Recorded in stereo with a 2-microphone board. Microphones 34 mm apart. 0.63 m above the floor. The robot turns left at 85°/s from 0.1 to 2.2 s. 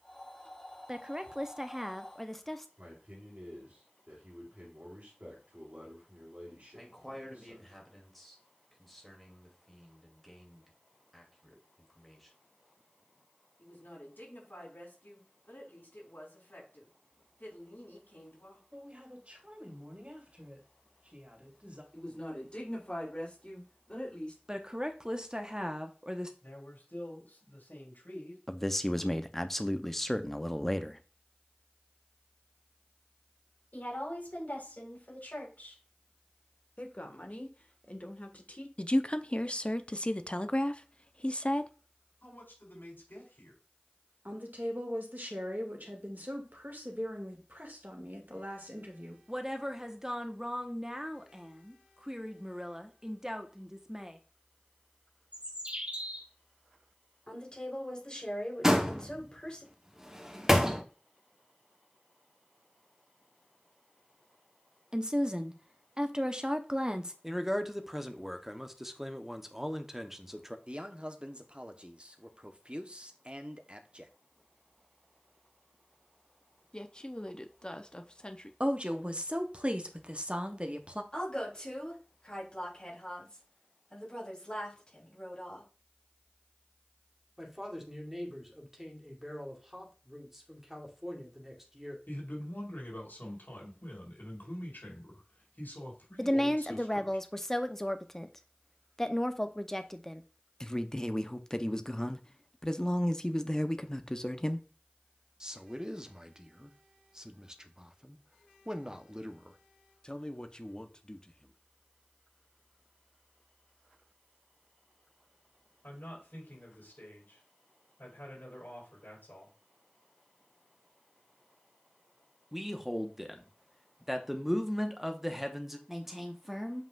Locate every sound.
0.9 s a woman speaking: 20° right (ahead or behind), 0.5 m; by 2.7 s 5° left (ahead or behind), 0.5 m
2.8 s a man speaking: 60° right (ahead or behind), 2.5 m
6.8 s a man speaking: centre (ahead or behind), 2.5 m
13.6 s a woman speaking: 75° left (ahead or behind), 4.5 m
18.7 s a woman speaking: 45° right (ahead or behind), 2.5 m
21.9 s a woman speaking: 30° left (ahead or behind), 2.5 m
24.5 s a woman speaking: 25° right (ahead or behind), 0.9 m
26.4 s a man speaking: 75° left (ahead or behind), 3 m
28.5 s a man speaking: 5° left (ahead or behind), 0.6 m
33.7 s a woman speaking: 55° left (ahead or behind), 4 m
36.8 s a woman speaking: 45° left (ahead or behind), 1.5 m
38.8 s a woman speaking: 35° left (ahead or behind), 0.6 m
42.2 s a man speaking: 85° left, 4 m
44.2 s a woman speaking: 65° right (ahead or behind), 1.8 m
49.3 s a woman speaking: 15° right (ahead or behind), 0.9 m
55.3 s a bird: 40° right (ahead or behind), 1.7 m
57.3 s a woman speaking: 25° left (ahead or behind), 3 m
58.6 s a door slam: 15° right (ahead or behind), 0.9 m
64.9 s a woman speaking: 25° right (ahead or behind), 0.7 m
67.2 s a man speaking: 10° right (ahead or behind), 0.8 m
70.7 s a man speaking: 35° right (ahead or behind), 0.9 m
76.7 s a woman speaking: 25° left (ahead or behind), 0.6 m
78.6 s a woman speaking: 40° right (ahead or behind), 0.8 m
81.1 s a woman speaking: 30° left (ahead or behind), 3 m
87.4 s a woman speaking: 10° right (ahead or behind), 2.5 m
92.1 s a man speaking: 70° left (ahead or behind), 3 m
96.2 s a woman speaking: 10° left (ahead or behind), 0.6 m
100.6 s a man speaking: 20° left (ahead or behind), 0.7 m
105.4 s a man speaking: 20° right (ahead or behind), 0.8 m
110.0 s a man speaking: 25° left (ahead or behind), 0.7 m
115.8 s a man speaking: 75° left (ahead or behind), 4.5 m
122.5 s a man speaking: 10° right (ahead or behind), 0.9 m
125.9 s a woman speaking: 10° right (ahead or behind), 0.8 m